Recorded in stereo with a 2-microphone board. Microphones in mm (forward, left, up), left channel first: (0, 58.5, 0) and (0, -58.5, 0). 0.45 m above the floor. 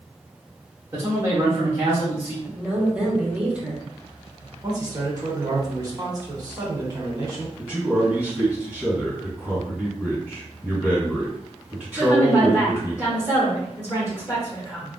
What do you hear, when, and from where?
0.9 s a man speaking: 20° right (ahead or behind), 1.1 m
2.4 s a woman speaking: 10° right (ahead or behind), 1.0 m
4.6 s a man speaking: 35° right (ahead or behind), 1.2 m
7.6 s a man speaking: 5° right (ahead or behind), 1.7 m
11.9 s a woman speaking: 15° right (ahead or behind), 1.2 m